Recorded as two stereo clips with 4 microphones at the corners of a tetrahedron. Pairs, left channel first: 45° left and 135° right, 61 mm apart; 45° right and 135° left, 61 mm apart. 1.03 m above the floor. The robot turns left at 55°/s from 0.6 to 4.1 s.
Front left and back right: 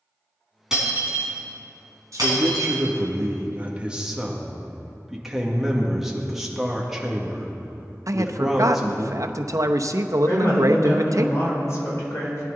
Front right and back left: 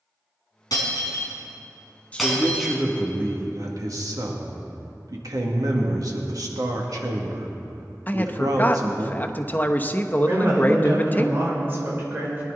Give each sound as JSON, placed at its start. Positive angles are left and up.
{"t": 0.7, "sound": "breaking glass", "azimuth_deg": -55, "distance_m": 4.5}
{"t": 2.1, "sound": "a man speaking", "azimuth_deg": -110, "distance_m": 1.8}
{"t": 8.1, "sound": "a man speaking", "azimuth_deg": -105, "distance_m": 0.8}
{"t": 10.3, "sound": "a woman speaking", "azimuth_deg": 80, "distance_m": 4.5}